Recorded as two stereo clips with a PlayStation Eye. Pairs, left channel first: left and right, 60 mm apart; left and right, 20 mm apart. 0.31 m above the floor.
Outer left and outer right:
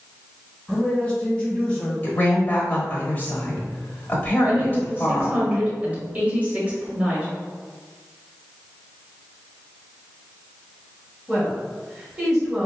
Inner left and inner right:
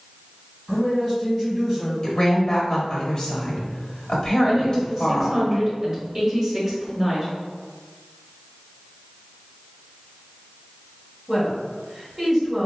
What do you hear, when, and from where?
0.7 s a man speaking: 10° left (ahead or behind), 1.8 m
2.0 s a woman speaking: 30° left (ahead or behind), 1.0 m
4.4 s a woman speaking: 25° right (ahead or behind), 1.0 m
11.3 s a woman speaking: 10° right (ahead or behind), 1.6 m